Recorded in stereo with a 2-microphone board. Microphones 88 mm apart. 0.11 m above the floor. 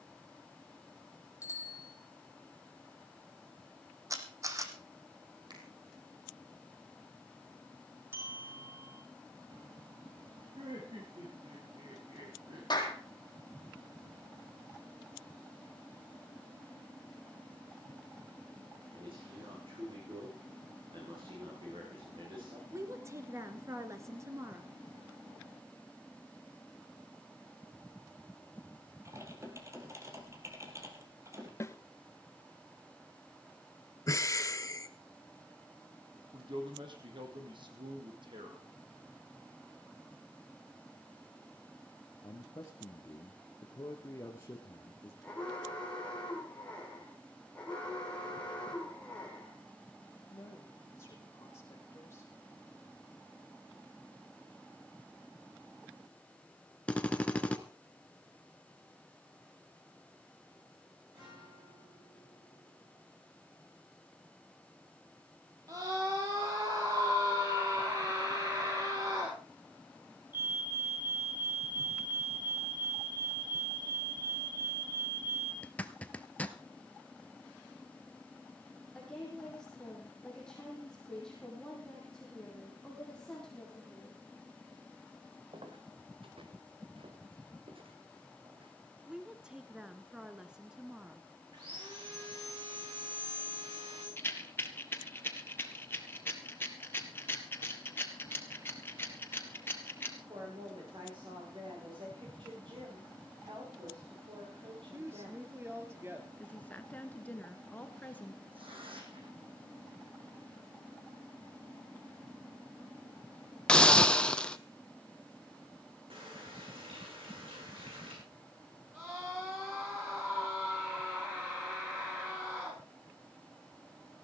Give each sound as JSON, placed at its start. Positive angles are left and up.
{"t": 1.4, "sound": "a bicycle bell", "side_deg": 35, "distance_m": 3.5}
{"t": 4.1, "sound": "a camera shutter", "side_deg": -35, "distance_m": 2.0}
{"t": 5.5, "sound": "a finger snap", "side_deg": -55, "distance_m": 3.0}
{"t": 8.1, "sound": "a bell", "side_deg": -25, "distance_m": 3.0}
{"t": 10.6, "sound": "laughter", "side_deg": -65, "distance_m": 7.0}
{"t": 12.7, "sound": "a clap", "side_deg": 50, "distance_m": 4.0}
{"t": 18.9, "sound": "a man speaking", "side_deg": -75, "distance_m": 9.5}
{"t": 22.7, "sound": "a woman speaking", "side_deg": -35, "distance_m": 1.6}
{"t": 29.1, "sound": "typing on a keyboard", "side_deg": -35, "distance_m": 3.0}
{"t": 31.6, "sound": "a snare drum", "side_deg": 30, "distance_m": 0.9}
{"t": 34.1, "sound": "breathing", "side_deg": 35, "distance_m": 0.8}
{"t": 36.3, "sound": "a man speaking", "side_deg": -65, "distance_m": 3.5}
{"t": 42.2, "sound": "a man speaking", "side_deg": 35, "distance_m": 1.7}
{"t": 45.2, "sound": "an alarm", "side_deg": 10, "distance_m": 5.0}
{"t": 50.3, "sound": "a woman speaking", "side_deg": 30, "distance_m": 6.0}
{"t": 56.9, "sound": "a drill", "side_deg": 15, "distance_m": 1.3}
{"t": 61.1, "sound": "a guitar", "side_deg": -45, "distance_m": 9.0}
{"t": 65.7, "sound": "a scream", "side_deg": -45, "distance_m": 3.0}
{"t": 70.3, "sound": "a fire alarm", "side_deg": -25, "distance_m": 4.5}
{"t": 75.6, "sound": "a zipper", "side_deg": 15, "distance_m": 1.0}
{"t": 79.0, "sound": "a woman speaking", "side_deg": 10, "distance_m": 5.0}
{"t": 85.5, "sound": "footsteps", "side_deg": -65, "distance_m": 2.5}
{"t": 89.1, "sound": "a woman speaking", "side_deg": -10, "distance_m": 1.1}
{"t": 91.5, "sound": "sawing", "side_deg": -65, "distance_m": 6.5}
{"t": 94.2, "sound": "a rattle", "side_deg": 25, "distance_m": 1.6}
{"t": 100.3, "sound": "a woman speaking", "side_deg": -70, "distance_m": 9.0}
{"t": 104.9, "sound": "a woman speaking", "side_deg": -30, "distance_m": 3.0}
{"t": 106.4, "sound": "a woman speaking", "side_deg": 15, "distance_m": 1.3}
{"t": 108.5, "sound": "tearing paper", "side_deg": -75, "distance_m": 3.5}
{"t": 113.7, "sound": "a hiss", "side_deg": 10, "distance_m": 0.6}
{"t": 116.1, "sound": "a running tap", "side_deg": -80, "distance_m": 5.0}
{"t": 118.9, "sound": "a scream", "side_deg": -25, "distance_m": 6.0}